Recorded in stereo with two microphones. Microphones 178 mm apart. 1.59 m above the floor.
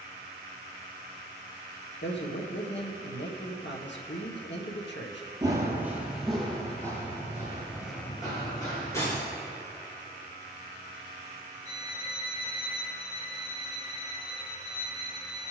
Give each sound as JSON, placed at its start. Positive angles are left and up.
{"t": 2.0, "sound": "a man speaking", "side_deg": 80, "distance_m": 1.5}
{"t": 5.4, "sound": "running footsteps", "side_deg": -20, "distance_m": 1.7}
{"t": 8.9, "sound": "breaking glass", "side_deg": 15, "distance_m": 4.0}
{"t": 11.7, "sound": "a violin", "side_deg": -20, "distance_m": 1.0}